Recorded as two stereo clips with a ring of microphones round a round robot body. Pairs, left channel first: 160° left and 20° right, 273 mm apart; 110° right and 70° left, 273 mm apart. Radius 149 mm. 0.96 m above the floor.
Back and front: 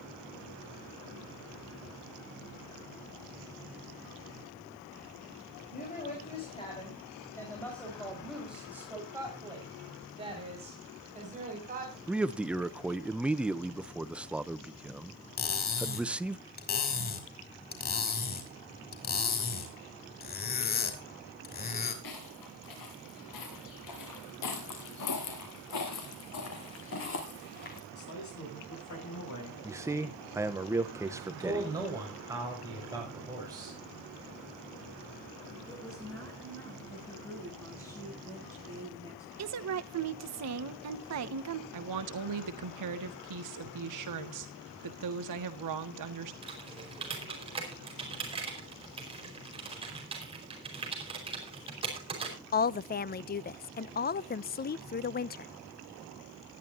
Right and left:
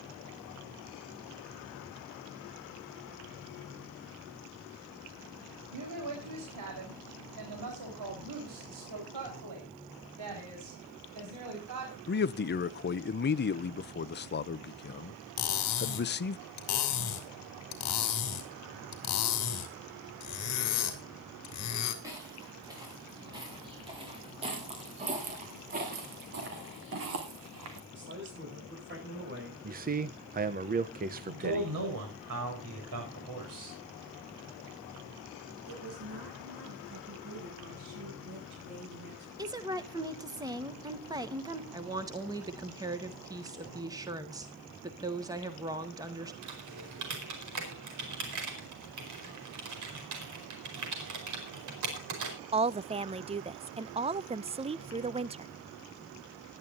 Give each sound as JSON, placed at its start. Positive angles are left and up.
{"t": 5.7, "sound": "a woman speaking", "azimuth_deg": 95, "distance_m": 4.5}
{"t": 12.1, "sound": "a man speaking", "azimuth_deg": -105, "distance_m": 0.7}
{"t": 15.4, "sound": "cutlery clinking", "azimuth_deg": -145, "distance_m": 3.0}
{"t": 22.0, "sound": "footsteps", "azimuth_deg": 145, "distance_m": 7.5}
{"t": 27.9, "sound": "a man speaking", "azimuth_deg": 125, "distance_m": 8.5}
{"t": 29.6, "sound": "a man speaking", "azimuth_deg": 50, "distance_m": 0.8}
{"t": 31.3, "sound": "a man speaking", "azimuth_deg": 55, "distance_m": 6.0}
{"t": 35.7, "sound": "a woman speaking", "azimuth_deg": 80, "distance_m": 9.0}
{"t": 39.4, "sound": "a woman speaking", "azimuth_deg": -10, "distance_m": 1.4}
{"t": 41.7, "sound": "a woman speaking", "azimuth_deg": -10, "distance_m": 1.6}
{"t": 46.4, "sound": "typing on a keyboard", "azimuth_deg": 50, "distance_m": 4.5}
{"t": 52.5, "sound": "a woman speaking", "azimuth_deg": 125, "distance_m": 0.5}